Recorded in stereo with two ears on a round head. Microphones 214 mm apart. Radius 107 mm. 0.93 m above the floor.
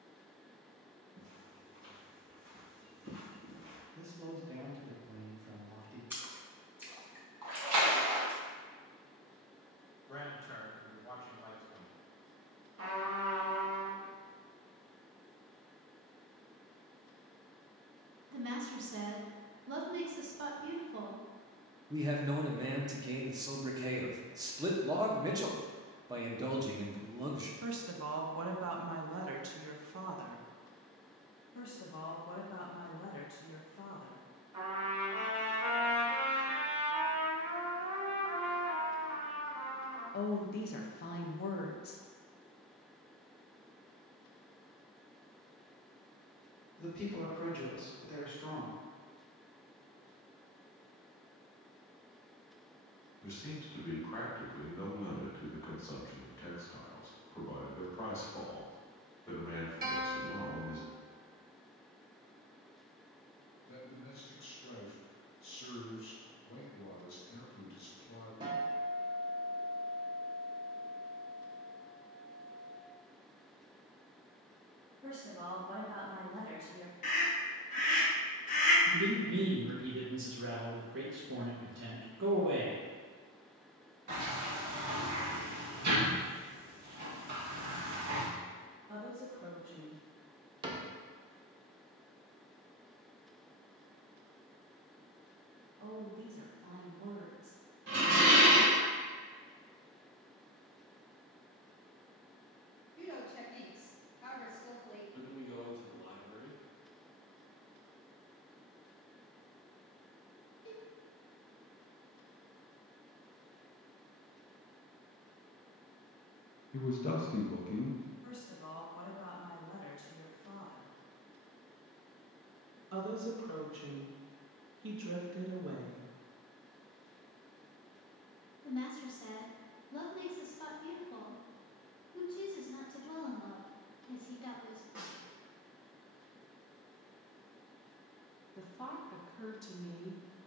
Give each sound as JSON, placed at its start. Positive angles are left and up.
{"t": 1.2, "sound": "footsteps", "side_deg": -30, "distance_m": 1.9}
{"t": 4.0, "sound": "a man speaking", "side_deg": -15, "distance_m": 0.8}
{"t": 6.1, "sound": "a splash", "side_deg": -10, "distance_m": 0.7}
{"t": 7.4, "sound": "a splash", "side_deg": -75, "distance_m": 1.2}
{"t": 10.1, "sound": "a man speaking", "side_deg": 10, "distance_m": 0.8}
{"t": 12.8, "sound": "a trumpet", "side_deg": -55, "distance_m": 1.5}
{"t": 18.3, "sound": "a woman speaking", "side_deg": -50, "distance_m": 0.6}
{"t": 21.9, "sound": "a man speaking", "side_deg": -15, "distance_m": 0.6}
{"t": 27.6, "sound": "a woman speaking", "side_deg": -65, "distance_m": 0.6}
{"t": 31.6, "sound": "a woman speaking", "side_deg": 55, "distance_m": 0.5}
{"t": 34.5, "sound": "a trumpet", "side_deg": -25, "distance_m": 1.1}
{"t": 40.1, "sound": "a woman speaking", "side_deg": 40, "distance_m": 0.5}
{"t": 46.8, "sound": "a man speaking", "side_deg": 5, "distance_m": 1.8}
{"t": 53.2, "sound": "a man speaking", "side_deg": 10, "distance_m": 1.7}
{"t": 59.8, "sound": "a guitar", "side_deg": -35, "distance_m": 0.8}
{"t": 63.7, "sound": "a man speaking", "side_deg": 45, "distance_m": 1.1}
{"t": 68.4, "sound": "a guitar", "side_deg": -20, "distance_m": 1.3}
{"t": 75.0, "sound": "a woman speaking", "side_deg": -15, "distance_m": 1.3}
{"t": 77.0, "sound": "a scream", "side_deg": 35, "distance_m": 1.1}
{"t": 78.9, "sound": "a man speaking", "side_deg": -55, "distance_m": 1.0}
{"t": 84.1, "sound": "a sliding door", "side_deg": -45, "distance_m": 1.5}
{"t": 88.9, "sound": "a woman speaking", "side_deg": -20, "distance_m": 1.2}
{"t": 90.6, "sound": "a cupboard door", "side_deg": -20, "distance_m": 0.6}
{"t": 95.8, "sound": "a woman speaking", "side_deg": -40, "distance_m": 1.5}
{"t": 97.9, "sound": "dishes clattering", "side_deg": -55, "distance_m": 2.0}
{"t": 103.0, "sound": "a woman speaking", "side_deg": 5, "distance_m": 1.7}
{"t": 105.1, "sound": "a man speaking", "side_deg": 20, "distance_m": 1.6}
{"t": 110.7, "sound": "a cowbell", "side_deg": 20, "distance_m": 1.3}
{"t": 116.7, "sound": "a man speaking", "side_deg": 35, "distance_m": 0.5}
{"t": 118.2, "sound": "a woman speaking", "side_deg": 60, "distance_m": 1.1}
{"t": 122.9, "sound": "a woman speaking", "side_deg": -55, "distance_m": 1.0}
{"t": 128.6, "sound": "a woman speaking", "side_deg": 20, "distance_m": 0.7}
{"t": 134.9, "sound": "a snare drum", "side_deg": -5, "distance_m": 1.4}
{"t": 138.6, "sound": "a woman speaking", "side_deg": 0, "distance_m": 0.8}